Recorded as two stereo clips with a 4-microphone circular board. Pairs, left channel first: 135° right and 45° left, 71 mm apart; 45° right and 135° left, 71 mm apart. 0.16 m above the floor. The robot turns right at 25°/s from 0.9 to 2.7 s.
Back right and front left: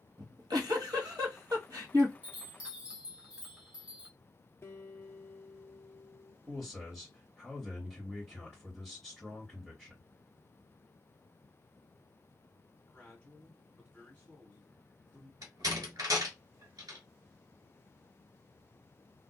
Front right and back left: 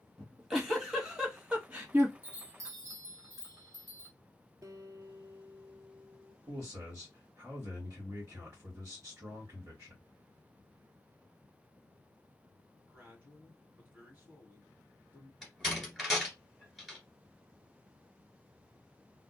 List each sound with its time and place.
0.2 s a giggle: 50° left, 1.7 m; by 2.1 s 80° left, 1.7 m
2.2 s a chime: 105° left, 1.0 m; by 4.1 s 115° left, 1.0 m
4.6 s a guitar: 170° left, 0.6 m
6.5 s a man speaking: 130° left, 2 m
12.9 s a man speaking: 170° left, 2.0 m
15.4 s a door slam: 50° left, 1.5 m